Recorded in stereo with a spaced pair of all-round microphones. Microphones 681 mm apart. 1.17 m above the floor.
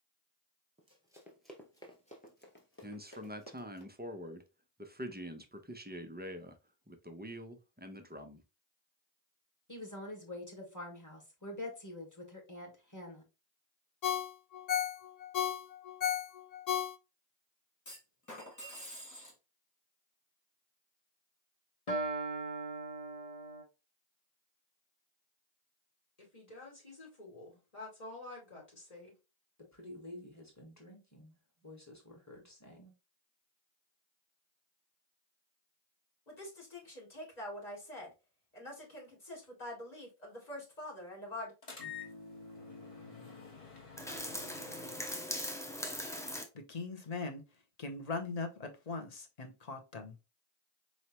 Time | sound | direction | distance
0.8 | running footsteps | 10° right (ahead or behind) | 1.2 m
2.8 | a man speaking | 15° right (ahead or behind) | 0.6 m
9.7 | a woman speaking | 25° left (ahead or behind) | 1.5 m
14.0 | a ringtone | 70° left (ahead or behind) | 0.6 m
17.9 | a clunk | 25° left (ahead or behind) | 1.2 m
21.9 | a guitar | 60° left (ahead or behind) | 1.4 m
26.2 | a woman speaking | 65° left (ahead or behind) | 3 m
29.6 | a woman speaking | 25° left (ahead or behind) | 1.3 m
36.3 | a woman speaking | 80° left | 3 m
41.6 | a microwave | 55° left (ahead or behind) | 1.4 m
44.0 | dripping | 5° left (ahead or behind) | 0.7 m
46.5 | a man speaking | 70° left (ahead or behind) | 1.0 m